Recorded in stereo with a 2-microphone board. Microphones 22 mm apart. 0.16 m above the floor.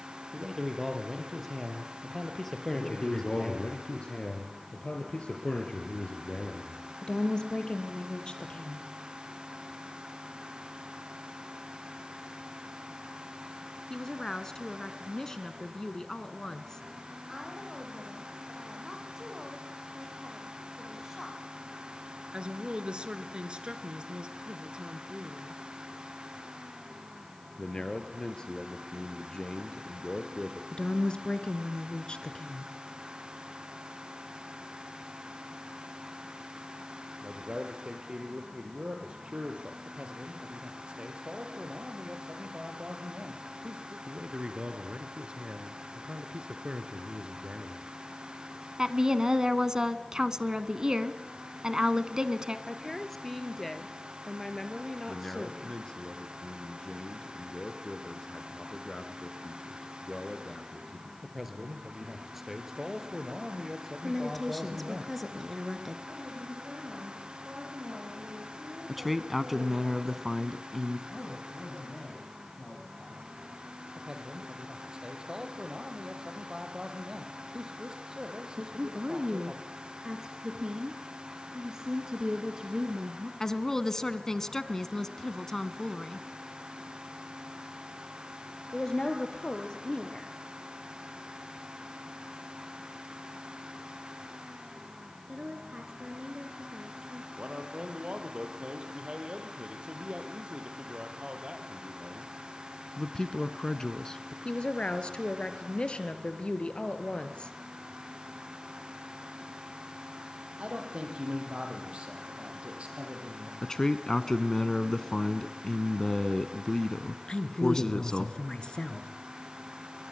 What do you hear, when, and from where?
0.3 s a man speaking: 10° right (ahead or behind), 3.5 m; by 3.7 s 20° left (ahead or behind), 2.5 m
2.7 s a man speaking: 65° left (ahead or behind), 4 m
7.0 s a woman speaking: 50° left (ahead or behind), 4 m
13.9 s a woman speaking: 25° left (ahead or behind), 1.5 m
17.3 s a woman speaking: 25° right (ahead or behind), 7.5 m
22.3 s a woman speaking: 55° right (ahead or behind), 2.5 m
27.6 s a man speaking: 35° left (ahead or behind), 3 m
30.7 s a woman speaking: 50° left (ahead or behind), 2.5 m
37.2 s a man speaking: 55° right (ahead or behind), 4.5 m
39.9 s a man speaking: 65° right (ahead or behind), 4 m
44.1 s a man speaking: 55° right (ahead or behind), 2 m
48.8 s a woman speaking: 35° right (ahead or behind), 1.2 m
52.7 s a woman speaking: 5° left (ahead or behind), 2.5 m
55.1 s a man speaking: 45° left (ahead or behind), 3 m
61.2 s a man speaking: 10° right (ahead or behind), 3.5 m
64.0 s a woman speaking: 5° left (ahead or behind), 2.5 m
66.1 s a woman speaking: 60° right (ahead or behind), 9 m
68.9 s a man speaking: 5° right (ahead or behind), 1.2 m
71.1 s a man speaking: 75° left (ahead or behind), 9 m
74.0 s a man speaking: 40° right (ahead or behind), 4.5 m
78.6 s a woman speaking: 35° right (ahead or behind), 2.5 m
83.4 s a woman speaking: 25° left (ahead or behind), 1.4 m
88.7 s a woman speaking: 45° left (ahead or behind), 3.5 m
95.3 s a woman speaking: 45° right (ahead or behind), 2.0 m
97.4 s a man speaking: 60° right (ahead or behind), 4 m
103.0 s a man speaking: 30° left (ahead or behind), 1.5 m
104.5 s a woman speaking: 60° left (ahead or behind), 2.5 m
110.6 s a man speaking: 75° right (ahead or behind), 7 m
113.6 s a man speaking: 30° left (ahead or behind), 1.2 m
117.3 s a woman speaking: 55° left (ahead or behind), 2.5 m